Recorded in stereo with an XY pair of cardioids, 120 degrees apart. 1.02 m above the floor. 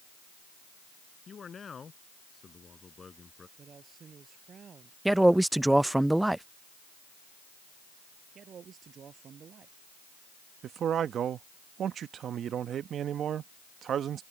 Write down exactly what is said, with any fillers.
You are now, said the Woggle Bug in front. But Alcino's frowned. He had always to draw from the life. He had always to draw from the life. Before I go, won't you tell me you don't hate me anymore? Tarzan's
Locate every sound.
1.3 s a man speaking: 35° left; by 3.5 s 25° left
3.6 s a woman speaking: 40° right
5.0 s a man speaking: 5° right
8.3 s a man speaking: 45° right
10.6 s a man speaking: 50° right